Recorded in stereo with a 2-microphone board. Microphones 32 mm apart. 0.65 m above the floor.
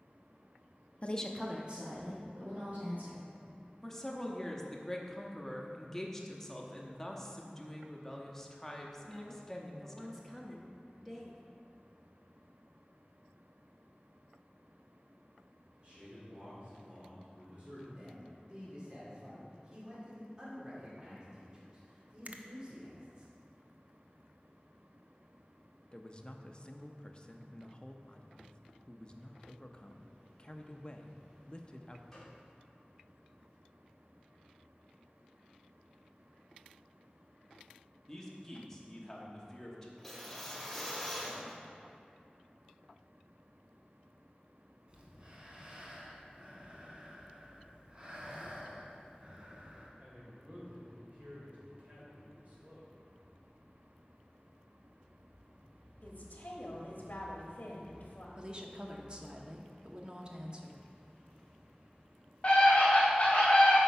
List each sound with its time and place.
1.0 s a woman speaking: 40° left (ahead or behind), 0.6 m; by 3.2 s 60° right (ahead or behind), 3 m
3.8 s a woman speaking: 10° left (ahead or behind), 0.9 m
9.1 s a woman speaking: 10° right (ahead or behind), 0.9 m
15.8 s a man speaking: 35° right (ahead or behind), 2.5 m
17.9 s a man speaking: 30° right (ahead or behind), 2.0 m
22.2 s a finger snap: 55° right (ahead or behind), 0.5 m
25.9 s a man speaking: 25° left (ahead or behind), 0.5 m
32.1 s a gunshot: 10° left (ahead or behind), 2.5 m
38.1 s a man speaking: 10° left (ahead or behind), 1.2 m
40.0 s a whoosh: 5° left (ahead or behind), 1.3 m
44.9 s breathing: 30° right (ahead or behind), 1.2 m
50.0 s a man speaking: 45° right (ahead or behind), 3 m
56.0 s a woman speaking: 55° left (ahead or behind), 1.1 m
58.4 s a woman speaking: 30° right (ahead or behind), 0.9 m
62.4 s a scream: 35° left (ahead or behind), 1.6 m